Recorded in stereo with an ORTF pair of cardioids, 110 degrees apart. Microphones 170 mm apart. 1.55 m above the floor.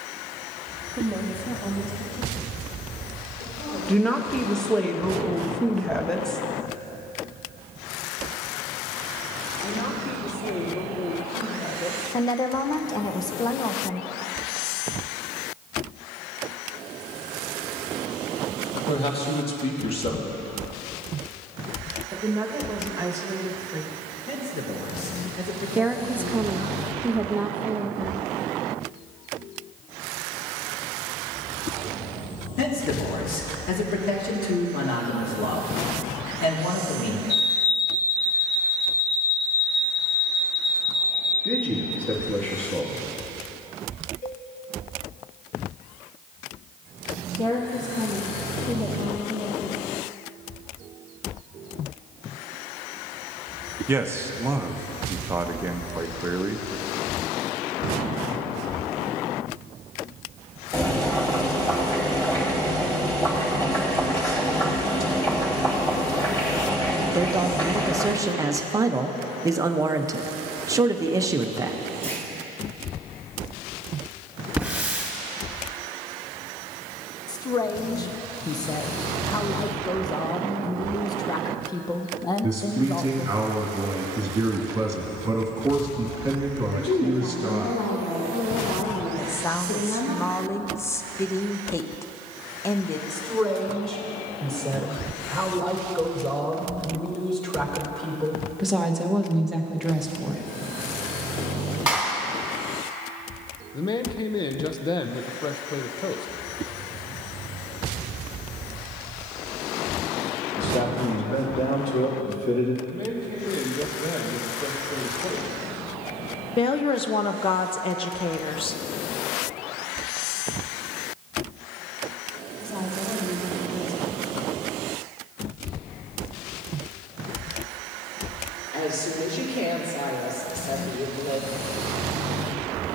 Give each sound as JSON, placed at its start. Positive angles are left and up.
{"t": 1.0, "sound": "a woman speaking", "azimuth_deg": -10, "distance_m": 1.2}
{"t": 3.9, "sound": "a woman speaking", "azimuth_deg": 5, "distance_m": 1.0}
{"t": 9.6, "sound": "a woman speaking", "azimuth_deg": 40, "distance_m": 1.8}
{"t": 12.1, "sound": "a woman speaking", "azimuth_deg": 25, "distance_m": 0.7}
{"t": 18.9, "sound": "a man speaking", "azimuth_deg": 35, "distance_m": 1.8}
{"t": 22.1, "sound": "a woman speaking", "azimuth_deg": -20, "distance_m": 1.6}
{"t": 24.3, "sound": "a man speaking", "azimuth_deg": 55, "distance_m": 4.0}
{"t": 25.8, "sound": "a woman speaking", "azimuth_deg": -10, "distance_m": 0.7}
{"t": 32.6, "sound": "a man speaking", "azimuth_deg": 60, "distance_m": 2.0}
{"t": 37.3, "sound": "a fire alarm", "azimuth_deg": 45, "distance_m": 3.0}
{"t": 41.4, "sound": "a man speaking", "azimuth_deg": 10, "distance_m": 2.0}
{"t": 44.2, "sound": "a cowbell", "azimuth_deg": 50, "distance_m": 1.6}
{"t": 47.4, "sound": "a woman speaking", "azimuth_deg": 45, "distance_m": 2.5}
{"t": 53.9, "sound": "a man speaking", "azimuth_deg": -15, "distance_m": 0.9}
{"t": 60.7, "sound": "boiling", "azimuth_deg": 20, "distance_m": 3.0}
{"t": 67.1, "sound": "a man speaking", "azimuth_deg": -20, "distance_m": 0.8}
{"t": 72.0, "sound": "a clunk", "azimuth_deg": 15, "distance_m": 2.0}
{"t": 74.6, "sound": "a hiss", "azimuth_deg": -10, "distance_m": 3.0}
{"t": 77.3, "sound": "a man speaking", "azimuth_deg": 20, "distance_m": 0.9}
{"t": 82.4, "sound": "a man speaking", "azimuth_deg": -20, "distance_m": 2.0}
{"t": 86.7, "sound": "a woman speaking", "azimuth_deg": 65, "distance_m": 3.5}
{"t": 89.2, "sound": "a woman speaking", "azimuth_deg": 15, "distance_m": 0.7}
{"t": 93.1, "sound": "a man speaking", "azimuth_deg": 5, "distance_m": 3.0}
{"t": 98.6, "sound": "a woman speaking", "azimuth_deg": 0, "distance_m": 1.2}
{"t": 101.9, "sound": "a clap", "azimuth_deg": -10, "distance_m": 3.0}
{"t": 103.7, "sound": "a man speaking", "azimuth_deg": 25, "distance_m": 0.7}
{"t": 110.6, "sound": "a man speaking", "azimuth_deg": 65, "distance_m": 3.5}
{"t": 112.8, "sound": "a man speaking", "azimuth_deg": 25, "distance_m": 1.9}
{"t": 116.6, "sound": "a woman speaking", "azimuth_deg": 30, "distance_m": 0.8}
{"t": 122.6, "sound": "a woman speaking", "azimuth_deg": 5, "distance_m": 2.5}
{"t": 128.7, "sound": "a woman speaking", "azimuth_deg": 40, "distance_m": 3.0}